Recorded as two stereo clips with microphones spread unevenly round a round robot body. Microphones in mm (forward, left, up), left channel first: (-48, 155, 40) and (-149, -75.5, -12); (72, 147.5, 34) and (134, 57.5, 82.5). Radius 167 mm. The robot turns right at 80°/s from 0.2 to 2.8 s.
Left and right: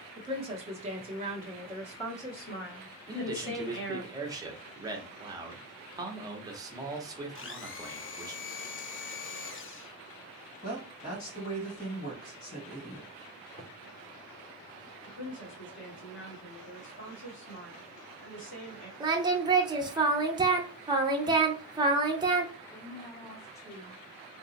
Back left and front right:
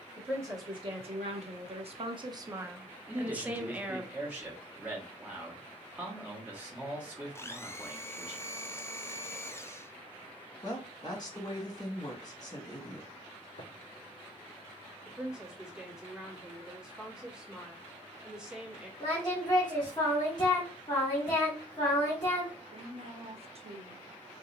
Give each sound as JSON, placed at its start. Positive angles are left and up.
{"t": 0.2, "sound": "a woman speaking", "azimuth_deg": -155, "distance_m": 0.9}
{"t": 3.1, "sound": "a man speaking", "azimuth_deg": -160, "distance_m": 1.0}
{"t": 7.3, "sound": "a blender", "azimuth_deg": 105, "distance_m": 0.5}
{"t": 10.6, "sound": "a woman speaking", "azimuth_deg": 100, "distance_m": 2.5}
{"t": 13.6, "sound": "footsteps", "azimuth_deg": 125, "distance_m": 2.5}
{"t": 15.1, "sound": "a woman speaking", "azimuth_deg": 65, "distance_m": 1.4}
{"t": 19.0, "sound": "singing", "azimuth_deg": 175, "distance_m": 0.9}
{"t": 22.7, "sound": "a woman speaking", "azimuth_deg": -20, "distance_m": 0.8}